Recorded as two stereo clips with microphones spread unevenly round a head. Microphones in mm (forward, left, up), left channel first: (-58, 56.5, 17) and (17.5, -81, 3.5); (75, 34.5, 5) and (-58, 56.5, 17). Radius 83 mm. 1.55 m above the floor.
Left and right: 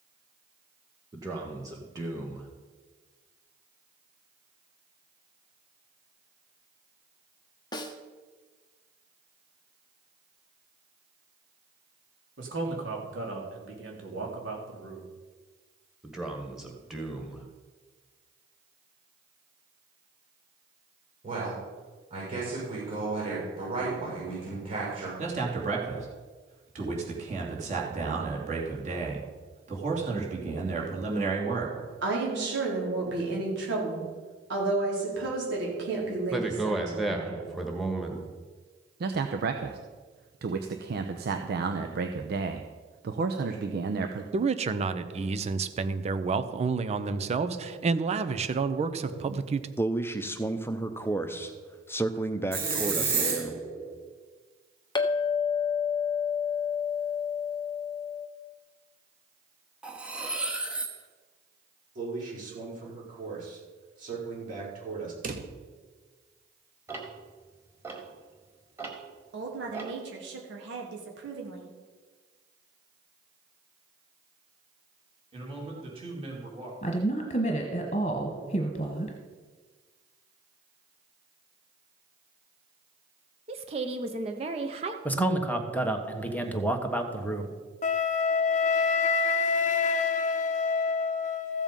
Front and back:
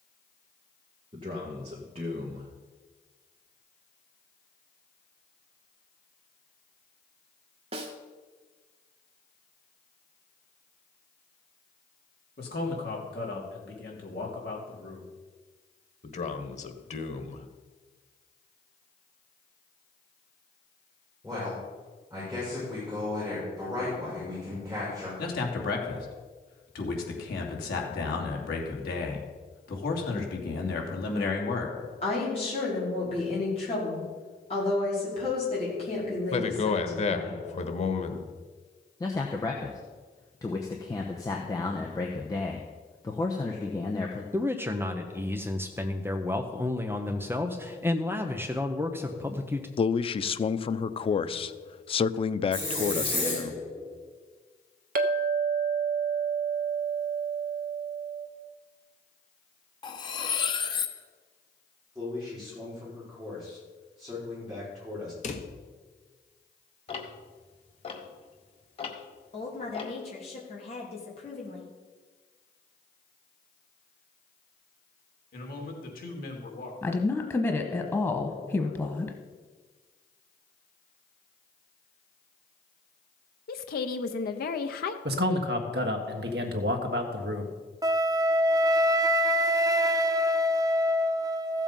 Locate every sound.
1.1 s a man speaking: 130° right, 1.4 m
7.7 s a snare drum: 165° left, 1.2 m
12.4 s a man speaking: 45° right, 3 m
16.0 s a man speaking: 25° left, 1.6 m
21.2 s a man speaking: 105° right, 5.5 m
25.2 s a man speaking: 10° right, 2.5 m
32.0 s a woman speaking: 65° right, 4.5 m
36.3 s a man speaking: 30° left, 1.4 m
39.0 s a man speaking: 80° right, 0.8 m
44.3 s a man speaking: 110° right, 0.9 m
49.8 s a man speaking: 40° left, 0.6 m
52.5 s a zipper: 90° right, 4 m
55.0 s a clink: straight behind, 1.2 m
59.8 s cutlery clinking: 25° left, 1.0 m
62.0 s a man speaking: 100° right, 5 m
65.2 s a drawer: 35° right, 1.2 m
66.9 s ticking: 15° left, 1.6 m
69.3 s a woman speaking: 65° right, 3 m
75.3 s a man speaking: straight ahead, 3 m
76.8 s a woman speaking: 65° left, 1.1 m
83.5 s a woman speaking: 5° right, 0.7 m
85.0 s a man speaking: 160° right, 1.4 m
87.8 s a flute: 120° left, 0.7 m